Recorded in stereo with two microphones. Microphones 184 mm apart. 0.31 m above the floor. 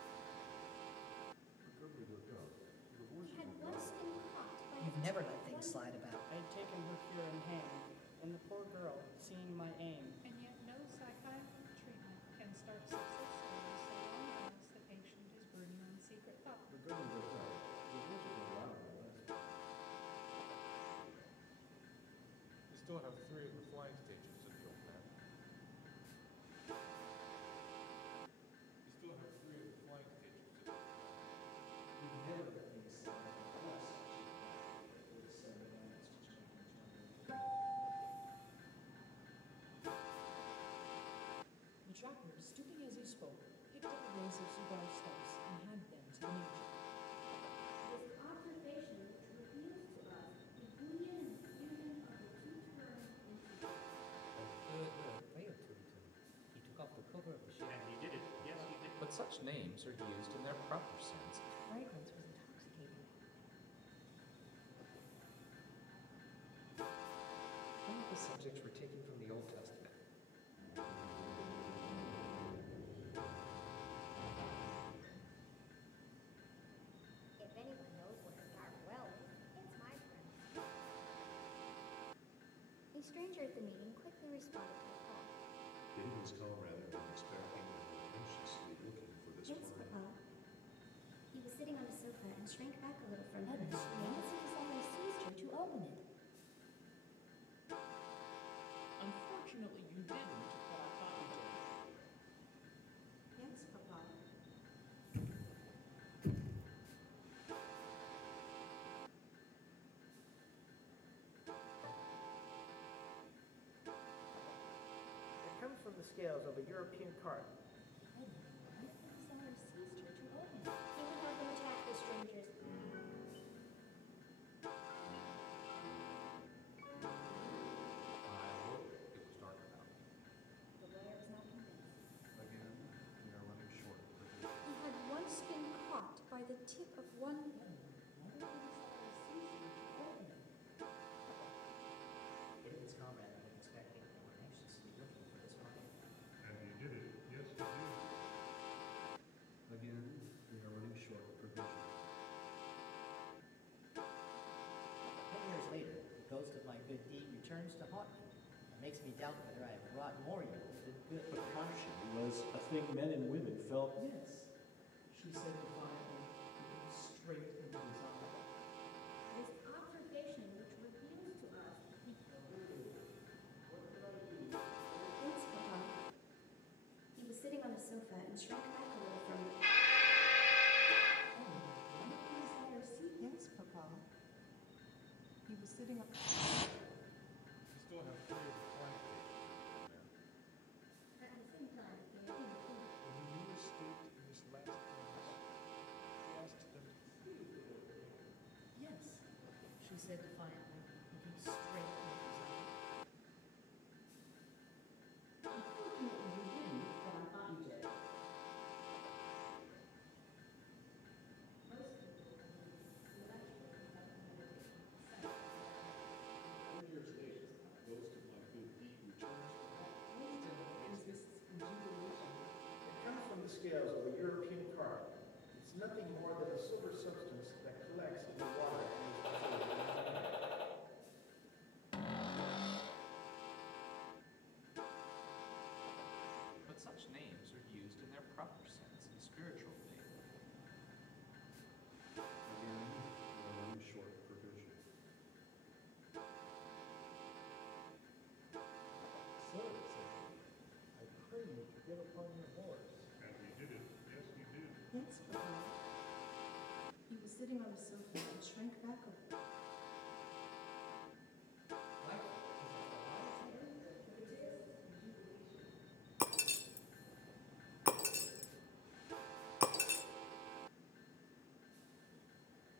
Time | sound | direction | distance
1.6 | a man speaking | 60° right (ahead or behind) | 2.5 m
3.2 | a woman speaking | 40° left (ahead or behind) | 1.7 m
4.8 | a man speaking | 5° left (ahead or behind) | 1.2 m
6.3 | a man speaking | 30° right (ahead or behind) | 1.0 m
10.2 | a woman speaking | 40° right (ahead or behind) | 1.3 m
16.7 | a man speaking | 30° right (ahead or behind) | 3.5 m
22.7 | a man speaking | 20° right (ahead or behind) | 0.9 m
28.9 | a man speaking | 50° left (ahead or behind) | 3.5 m
32.0 | a man speaking | 55° left (ahead or behind) | 5.5 m
37.3 | a guitar | 25° right (ahead or behind) | 4.5 m
41.9 | a woman speaking | 30° right (ahead or behind) | 1.3 m
47.8 | a woman speaking | 40° left (ahead or behind) | 5.5 m
54.3 | a man speaking | 35° right (ahead or behind) | 1.1 m
57.7 | a man speaking | 5° left (ahead or behind) | 3 m
59.0 | a man speaking | 20° right (ahead or behind) | 1.0 m
61.5 | a woman speaking | 5° left (ahead or behind) | 1.7 m
67.9 | a man speaking | 70° left (ahead or behind) | 3 m
70.6 | a sliding door | 50° left (ahead or behind) | 5 m
77.4 | a woman speaking | 5° right (ahead or behind) | 1.2 m
82.9 | a woman speaking | 20° left (ahead or behind) | 1.1 m
86.0 | a man speaking | 60° left (ahead or behind) | 3 m
89.5 | a woman speaking | 50° left (ahead or behind) | 2.5 m
93.5 | a woman speaking | 35° left (ahead or behind) | 1.6 m
99.0 | a woman speaking | 45° left (ahead or behind) | 1.5 m
103.4 | a woman speaking | 5° left (ahead or behind) | 4 m
105.1 | a thud | 50° right (ahead or behind) | 0.7 m
111.8 | a guitar | 25° right (ahead or behind) | 1.4 m
115.4 | a man speaking | 10° left (ahead or behind) | 1.0 m
118.1 | a woman speaking | 60° left (ahead or behind) | 2 m
121.0 | a woman speaking | 30° left (ahead or behind) | 1.8 m
122.6 | a piano | 50° left (ahead or behind) | 0.6 m
128.3 | a man speaking | 20° right (ahead or behind) | 2 m
130.7 | a woman speaking | 35° right (ahead or behind) | 4 m
132.4 | a man speaking | 15° left (ahead or behind) | 1.4 m
134.7 | a woman speaking | 25° right (ahead or behind) | 1.2 m
137.5 | a woman speaking | 40° left (ahead or behind) | 6 m
142.6 | a man speaking | 15° left (ahead or behind) | 4.5 m
146.4 | a man speaking | 65° right (ahead or behind) | 2.5 m
149.7 | a man speaking | 55° right (ahead or behind) | 3 m
155.3 | a man speaking | 10° left (ahead or behind) | 2.5 m
161.3 | a man speaking | 15° left (ahead or behind) | 3 m
164.0 | a woman speaking | 45° left (ahead or behind) | 2.5 m
169.3 | a woman speaking | 75° left (ahead or behind) | 5 m
172.2 | a man speaking | 20° right (ahead or behind) | 5.5 m
175.2 | a woman speaking | 10° left (ahead or behind) | 5.5 m
179.6 | an alarm | 40° left (ahead or behind) | 1.8 m
181.3 | a woman speaking | 80° left | 6 m
183.2 | a woman speaking | 20° right (ahead or behind) | 1.9 m
186.1 | dripping | 30° left (ahead or behind) | 1.0 m
187.7 | a man speaking | 50° left (ahead or behind) | 1.5 m
191.2 | a woman speaking | 75° left (ahead or behind) | 6 m
193.0 | a man speaking | 5° right (ahead or behind) | 1.1 m
197.0 | a woman speaking | 30° right (ahead or behind) | 5 m
198.8 | a woman speaking | 45° right (ahead or behind) | 2.5 m
205.5 | a woman speaking | 25° left (ahead or behind) | 5 m
211.7 | a woman speaking | 5° right (ahead or behind) | 6 m
216.7 | a man speaking | 45° left (ahead or behind) | 7.5 m
220.1 | a woman speaking | 15° left (ahead or behind) | 5.5 m
222.8 | a man speaking | 85° left | 7.5 m
229.2 | a gunshot | 30° left (ahead or behind) | 4 m
231.9 | a cupboard door | 25° left (ahead or behind) | 0.5 m
236.7 | a man speaking | 5° right (ahead or behind) | 2 m
242.5 | a man speaking | 35° right (ahead or behind) | 4 m
249.4 | a man speaking | 15° right (ahead or behind) | 1.6 m
253.2 | a man speaking | 75° left (ahead or behind) | 3.5 m
254.9 | a woman speaking | 25° left (ahead or behind) | 4 m
258.1 | a snare drum | 50° right (ahead or behind) | 2 m
262.0 | a man speaking | 55° left (ahead or behind) | 3.5 m
263.5 | a woman speaking | 5° left (ahead or behind) | 6 m
266.2 | breaking glass | 15° right (ahead or behind) | 0.7 m